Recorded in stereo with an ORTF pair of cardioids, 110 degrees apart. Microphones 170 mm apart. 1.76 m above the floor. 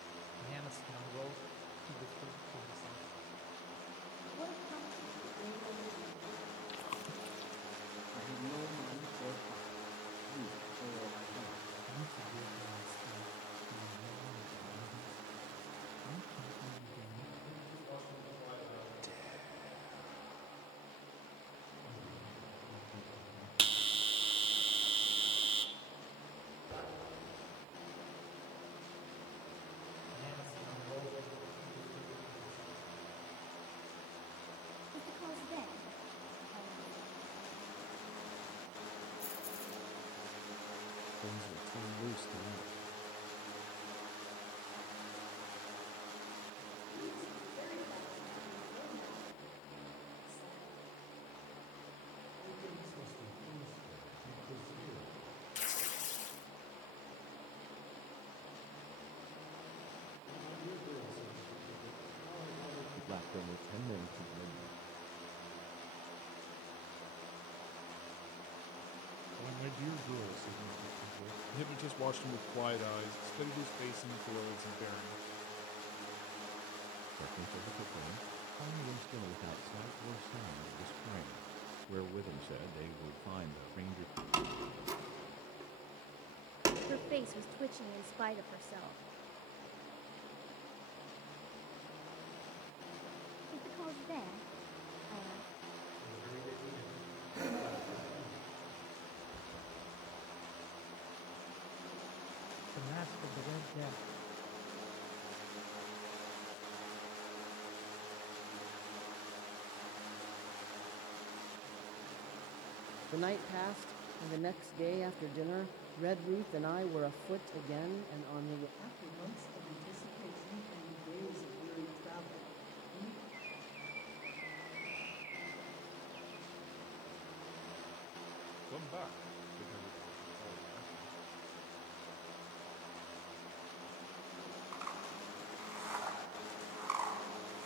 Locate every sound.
0.4 s a man speaking: straight ahead, 1.6 m
4.4 s a woman speaking: 20° left, 5 m
6.7 s chewing: 40° left, 1.2 m
8.1 s a man speaking: 5° left, 2.5 m
11.9 s a man speaking: 55° right, 1.8 m
17.4 s a man speaking: 50° left, 9.5 m
19.0 s whispering: 15° right, 1.4 m
21.9 s a man speaking: 70° left, 5 m
23.6 s a bell: 30° right, 1.7 m
26.7 s knocking: 20° right, 7 m
30.1 s a man speaking: 10° left, 9 m
34.9 s a woman speaking: 20° right, 4 m
39.2 s keys jangling: 35° left, 1.9 m
41.2 s a man speaking: 25° left, 0.9 m
46.9 s a woman speaking: 45° left, 7.5 m
52.4 s a man speaking: 15° right, 5 m
55.5 s tearing paper: 50° left, 0.7 m
60.3 s a man speaking: 30° left, 5 m
63.0 s a man speaking: 30° right, 1.1 m
69.4 s a man speaking: 55° right, 1.4 m
71.5 s a man speaking: 45° left, 0.7 m
77.2 s a man speaking: 50° right, 0.7 m
84.2 s a door slam: 20° right, 4 m
86.9 s a woman speaking: 55° right, 0.8 m
93.5 s a woman speaking: straight ahead, 0.8 m
96.0 s a man speaking: 10° left, 5.5 m
97.3 s breathing: 20° right, 3.5 m
102.8 s a man speaking: 70° left, 0.9 m
113.1 s a man speaking: 50° right, 0.9 m
118.8 s a woman speaking: 15° left, 4.5 m
123.3 s a bird: 10° right, 1.6 m
128.7 s a man speaking: straight ahead, 1.0 m
134.7 s a zipper: 15° right, 7 m